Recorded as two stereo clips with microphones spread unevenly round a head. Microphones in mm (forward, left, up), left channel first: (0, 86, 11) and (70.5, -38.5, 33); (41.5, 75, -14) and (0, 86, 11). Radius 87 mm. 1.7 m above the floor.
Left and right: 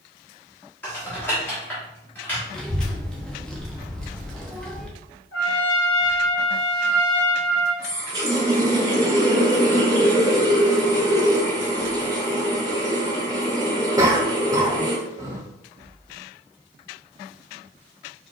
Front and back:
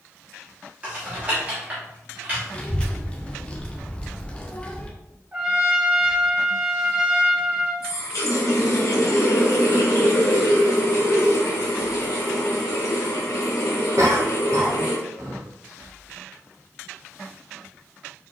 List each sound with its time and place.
0.8 s typing on a keyboard: 155° right, 1.3 m
2.5 s a child speaking: 135° right, 0.6 m
5.3 s a trumpet: 135° left, 1.3 m
7.8 s a running tap: 5° right, 1.4 m
14.0 s a cough: 135° right, 0.9 m